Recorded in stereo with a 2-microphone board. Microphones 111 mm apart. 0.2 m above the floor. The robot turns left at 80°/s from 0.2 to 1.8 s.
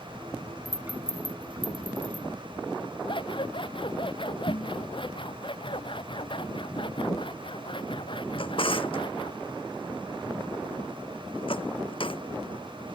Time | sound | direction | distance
0.7 | a rattle | centre (ahead or behind) | ?
3.1 | scissors | 50° left (ahead or behind) | ?
8.4 | a drawer | 55° left (ahead or behind) | ?